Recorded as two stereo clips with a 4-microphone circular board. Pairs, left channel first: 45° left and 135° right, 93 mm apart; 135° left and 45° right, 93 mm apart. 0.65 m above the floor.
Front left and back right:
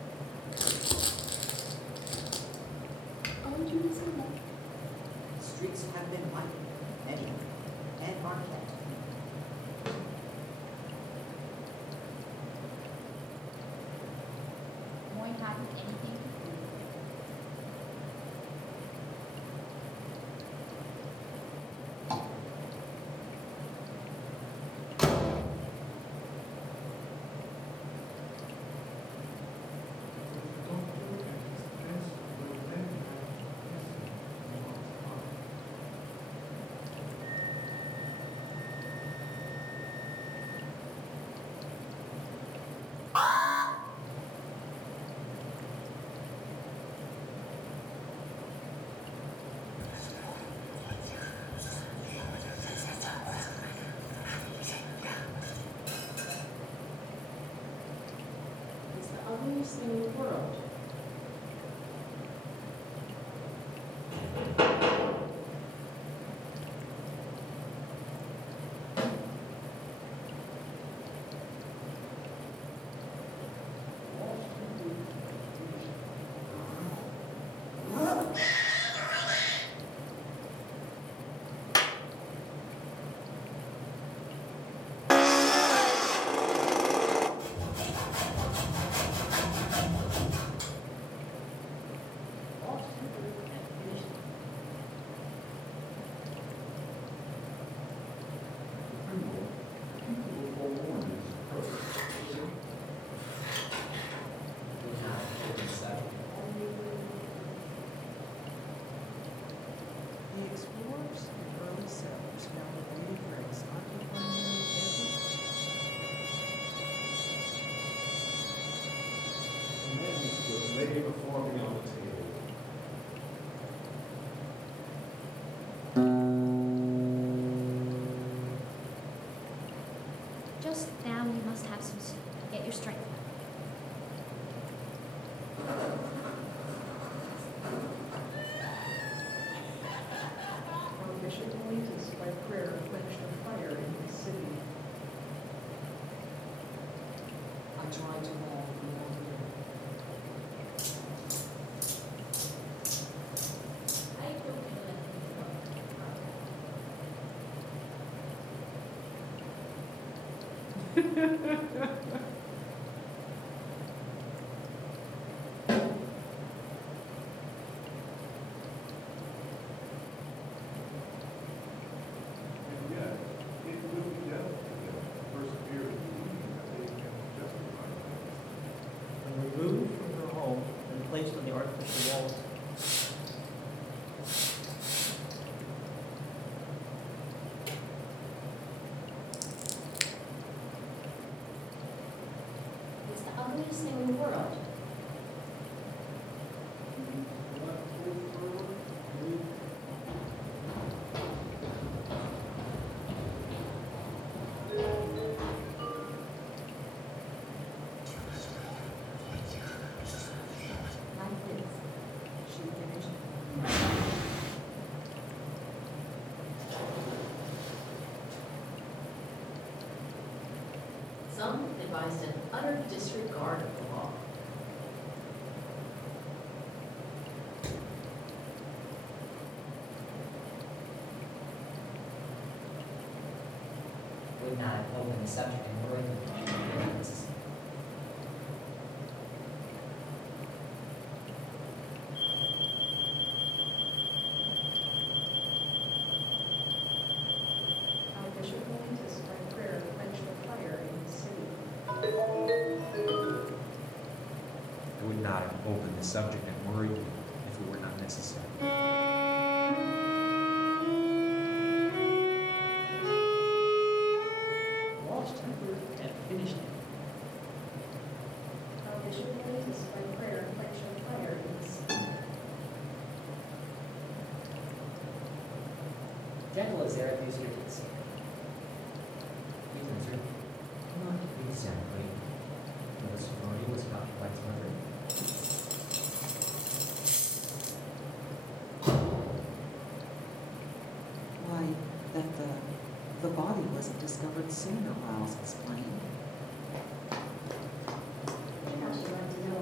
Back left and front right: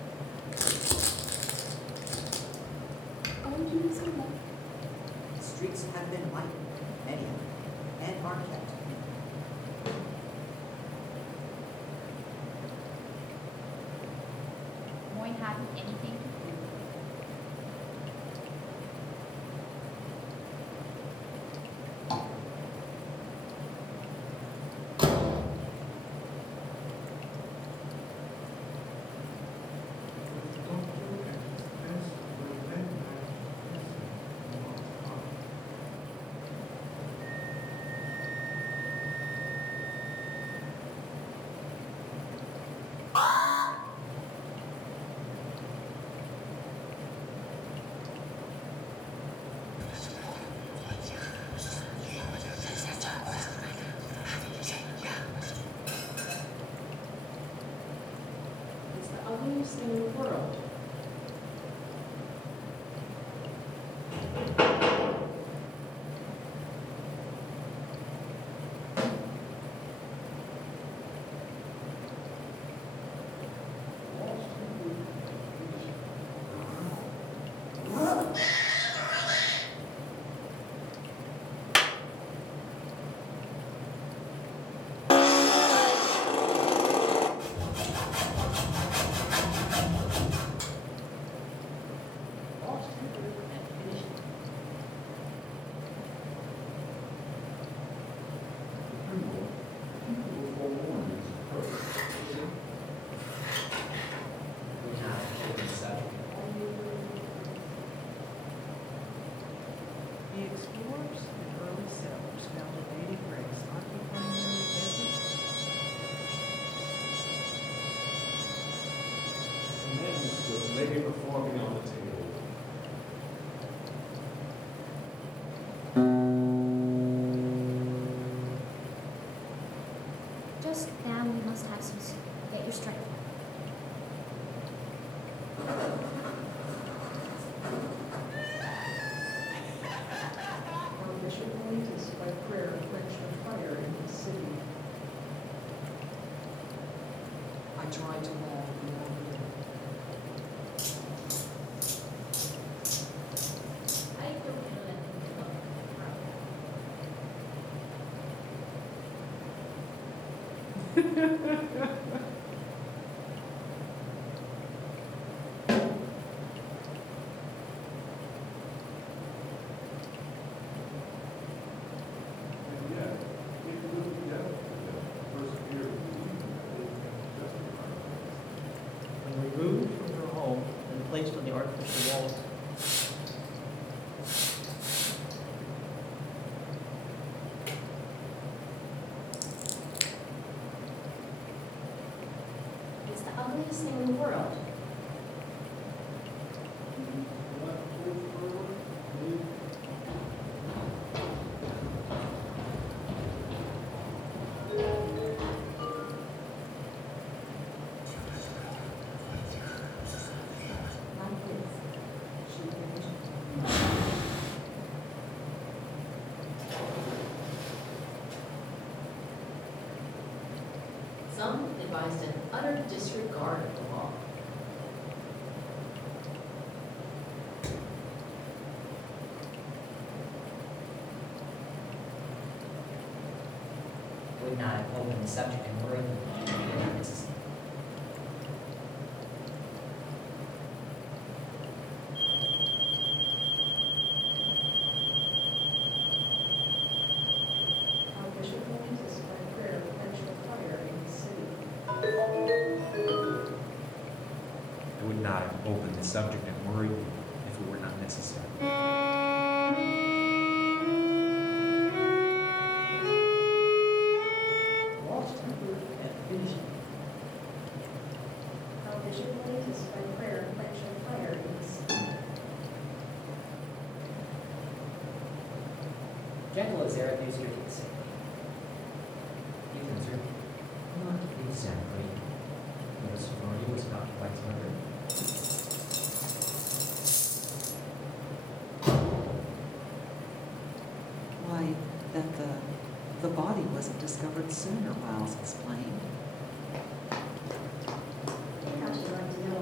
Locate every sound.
0.5 s crumpling: 70° left, 0.7 m
3.2 s a finger snap: 20° right, 0.9 m
5.4 s a man speaking: 170° right, 1.2 m
9.9 s a snare drum: 140° left, 1.0 m
15.1 s a woman speaking: 120° right, 0.8 m
22.1 s tapping: 160° left, 1.2 m
25.0 s a door slam: 40° right, 0.7 m
30.3 s a man speaking: 65° left, 3 m
37.2 s a flute: 115° right, 3 m
43.1 s an alarm: 150° left, 1.4 m
49.8 s whispering: 30° left, 0.6 m
55.9 s dishes clattering: 60° left, 2.5 m
58.9 s a woman speaking: 155° right, 3 m
64.1 s hammering: 150° right, 3.5 m
69.0 s a snare drum: 15° left, 1.7 m
74.0 s a man speaking: 175° left, 3 m
76.5 s a zipper: 100° left, 0.9 m
78.3 s a shout: 95° left, 1.0 m
81.8 s a clap: 40° left, 0.6 m
85.1 s a drill: 130° left, 0.5 m
87.4 s sawing: 40° left, 3 m
90.6 s a finger snap: 165° right, 3.5 m
92.5 s a man speaking: 15° left, 1.0 m
98.7 s a man speaking: 25° right, 2 m
101.6 s scissors: 80° left, 3 m
104.8 s a man speaking: 20° left, 3 m
106.3 s a woman speaking: 80° left, 1.8 m
110.3 s a woman speaking: 70° left, 0.6 m
114.1 s a trumpet: 110° right, 1.8 m
119.8 s a man speaking: 55° left, 1.9 m
126.0 s a guitar: 105° right, 1.0 m
130.6 s a woman speaking: 35° right, 0.7 m
135.6 s writing: 165° right, 3 m
138.3 s crying: 40° left, 0.7 m
141.0 s a woman speaking: 70° right, 1.6 m
147.8 s a woman speaking: 130° right, 1.2 m
150.8 s dripping: straight behind, 2.5 m
154.2 s a woman speaking: 100° right, 2 m
160.8 s laughter: 105° left, 0.6 m
165.7 s a snare drum: 50° left, 1.8 m
172.7 s a man speaking: 160° left, 1.5 m
179.2 s a man speaking: 75° left, 0.7 m
181.8 s a hiss: 80° left, 3 m
187.7 s a drawer: 65° left, 2.5 m
189.3 s scissors: 130° left, 0.5 m
193.1 s a woman speaking: 165° right, 1.7 m
196.9 s a man speaking: 150° right, 1.1 m
200.1 s footsteps: 95° left, 2.5 m; by 205.5 s 15° right, 1.8 m
204.5 s a ringtone: 170° right, 1.8 m
208.1 s whispering: 135° left, 0.5 m
211.1 s a woman speaking: 140° left, 1.8 m
213.5 s a whoosh: 150° left, 1.9 m
216.6 s a splash: 135° right, 3.5 m
221.3 s a woman speaking: 95° left, 2.5 m
227.6 s hammering: 160° right, 2 m
234.4 s a man speaking: 40° left, 3 m
236.2 s a drawer: 160° left, 1.4 m
242.2 s an alarm: 120° right, 3.5 m
248.1 s a woman speaking: 55° right, 1.8 m
251.9 s a ringtone: 95° right, 1.3 m
255.0 s a man speaking: 80° left, 0.7 m
258.6 s a violin: 95° right, 2 m
264.9 s a man speaking: 135° left, 0.9 m
268.8 s a woman speaking: 65° left, 3.5 m
271.9 s a guitar: 115° left, 2 m
276.5 s a man speaking: 170° right, 1.4 m
279.7 s a man speaking: straight behind, 1.4 m
285.1 s a dropped coin: 150° left, 0.6 m
288.8 s a door slam: 145° right, 3 m
291.4 s a woman speaking: 35° left, 0.7 m
296.7 s running footsteps: 145° right, 2 m; by 299.5 s 90° left, 2.5 m
298.5 s a woman speaking: 25° left, 2.5 m